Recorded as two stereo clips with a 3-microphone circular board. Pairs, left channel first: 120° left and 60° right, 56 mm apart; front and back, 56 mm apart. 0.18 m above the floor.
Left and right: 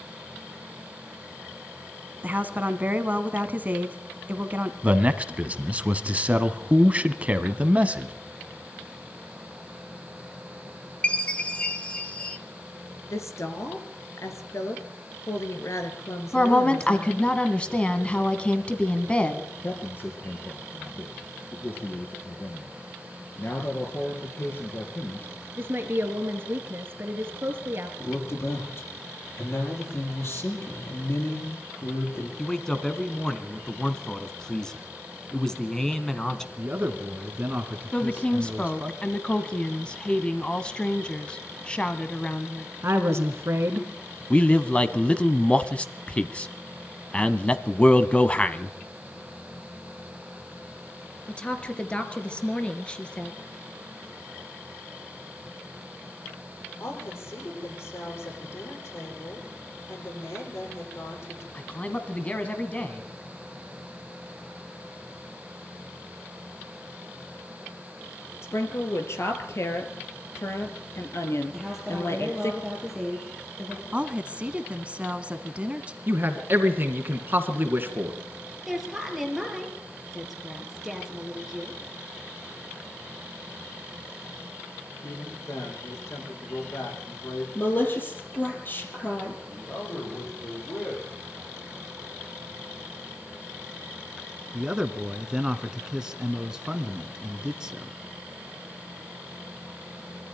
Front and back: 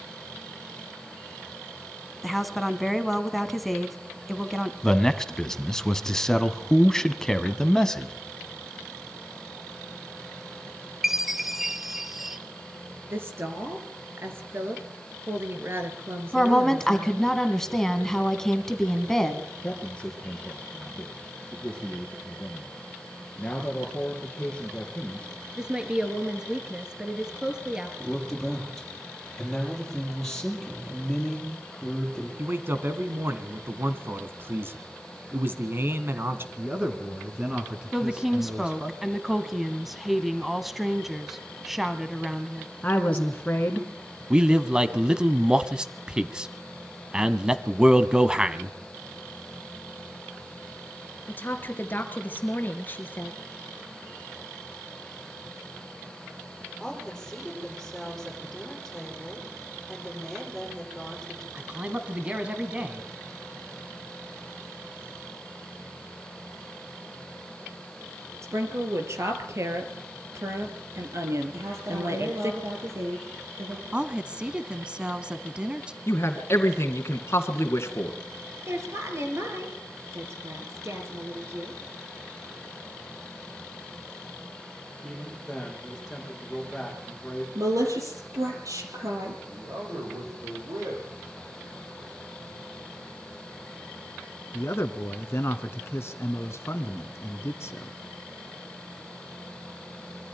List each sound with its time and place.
2.2 s a woman speaking: 90° right, 1.5 m
4.8 s a man speaking: 65° right, 1.2 m
11.0 s a chime: 105° left, 0.9 m
13.1 s a woman speaking: 140° left, 3 m
16.3 s a woman speaking: 75° left, 1.8 m
19.6 s a man speaking: 70° left, 3 m
25.6 s a woman speaking: 105° right, 3 m
28.0 s a man speaking: 85° left, 6 m
32.4 s a man speaking: 165° right, 2 m
36.6 s a man speaking: 115° right, 2.5 m
37.9 s a woman speaking: 100° left, 1.0 m
42.8 s a woman speaking: 55° right, 2.5 m
44.3 s a man speaking: 130° left, 1.1 m
51.3 s a woman speaking: 50° left, 2.5 m
56.8 s a woman speaking: 85° left, 9.5 m
61.5 s a man speaking: 140° left, 1.8 m
68.4 s a woman speaking: 150° left, 3 m
71.5 s a woman speaking: 145° right, 4 m
73.9 s a woman speaking: 115° right, 1.2 m
76.1 s a man speaking: 20° right, 2 m
78.7 s a woman speaking: 150° right, 4.5 m
85.0 s a man speaking: 95° left, 7 m
87.5 s a woman speaking: 175° left, 5.5 m
89.5 s a man speaking: 160° left, 8.5 m
94.5 s a man speaking: 15° left, 1.5 m